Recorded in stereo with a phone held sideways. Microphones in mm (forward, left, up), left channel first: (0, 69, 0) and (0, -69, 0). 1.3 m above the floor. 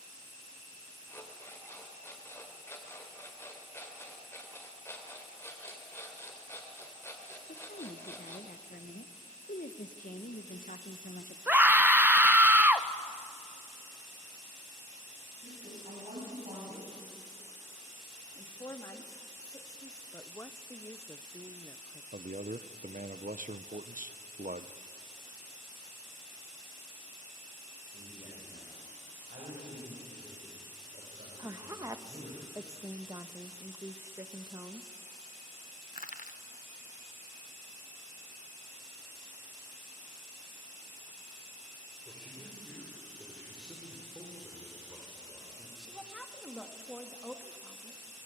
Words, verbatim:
For a minute. Who is this Jamie who's been talking so much about? In four months. But what's the use of being the quick? Of the other, the man of lesser importance, blood. Perhaps, exclaimed Dante in grief-stricken tones. She had happened to look toward the open closet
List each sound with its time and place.
1.1 s an alarm clock: 20° left (ahead or behind), 3 m
7.5 s a woman speaking: 80° left, 1.1 m
11.5 s a scream: 15° right (ahead or behind), 1.2 m
15.4 s a woman speaking: 75° right (ahead or behind), 8 m
18.4 s a woman speaking: 25° left (ahead or behind), 1.9 m
20.1 s a woman speaking: 20° left (ahead or behind), 0.6 m
22.1 s a man speaking: 75° right (ahead or behind), 0.7 m
27.9 s a man speaking: 70° right (ahead or behind), 6.5 m
31.4 s a woman speaking: 25° right (ahead or behind), 1.0 m
35.9 s crushing: 80° left, 0.7 m
42.0 s a man speaking: centre (ahead or behind), 5.5 m
45.8 s a woman speaking: 5° left (ahead or behind), 1.7 m